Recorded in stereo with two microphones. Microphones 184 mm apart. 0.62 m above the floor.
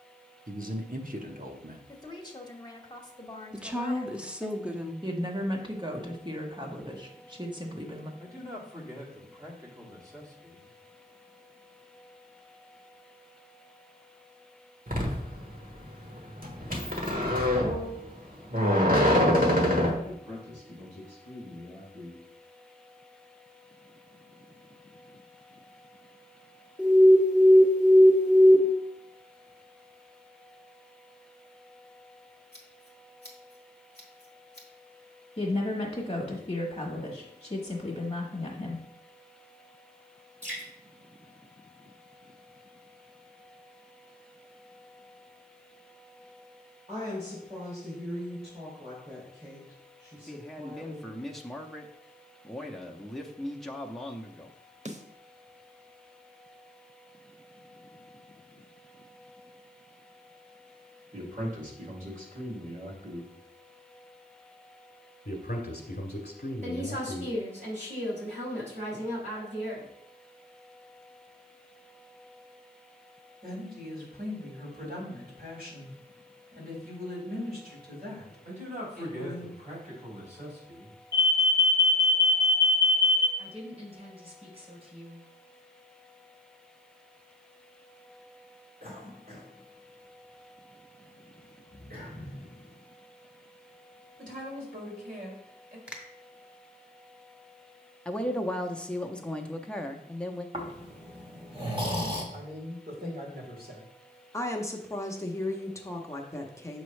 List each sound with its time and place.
0.5 s a man speaking: 50° right (ahead or behind), 0.9 m
1.9 s a woman speaking: 25° left (ahead or behind), 1.1 m
3.5 s a woman speaking: 5° right (ahead or behind), 0.7 m
5.0 s a woman speaking: 25° right (ahead or behind), 1.0 m
8.2 s a man speaking: 20° right (ahead or behind), 1.6 m
14.9 s a door slam: 55° right (ahead or behind), 1.3 m
20.0 s a man speaking: 45° right (ahead or behind), 3 m
26.8 s an alarm: 5° right (ahead or behind), 1.0 m
32.5 s scissors: 70° right (ahead or behind), 1.6 m
35.4 s a woman speaking: 25° left (ahead or behind), 1.3 m
40.4 s dripping: 45° right (ahead or behind), 4 m
46.9 s a woman speaking: 35° right (ahead or behind), 3 m
50.2 s a man speaking: centre (ahead or behind), 0.6 m
54.9 s a snare drum: 40° right (ahead or behind), 0.7 m
61.1 s a man speaking: 45° right (ahead or behind), 2.5 m
65.2 s a man speaking: 65° left (ahead or behind), 1.2 m
66.6 s a woman speaking: 45° right (ahead or behind), 4 m
73.4 s a woman speaking: 60° right (ahead or behind), 3.5 m
78.5 s a man speaking: 45° right (ahead or behind), 3.5 m
81.1 s an alarm: 80° right, 1.1 m
83.4 s a woman speaking: 35° right (ahead or behind), 3 m
88.8 s a cough: 55° right (ahead or behind), 2 m
94.2 s a woman speaking: 50° right (ahead or behind), 2.5 m
95.9 s a finger snap: 5° right (ahead or behind), 1.1 m
98.0 s a woman speaking: 5° left (ahead or behind), 0.6 m
100.5 s snoring: 30° right (ahead or behind), 1.4 m
102.3 s a man speaking: 60° right (ahead or behind), 2.5 m
104.3 s a woman speaking: 15° left (ahead or behind), 0.8 m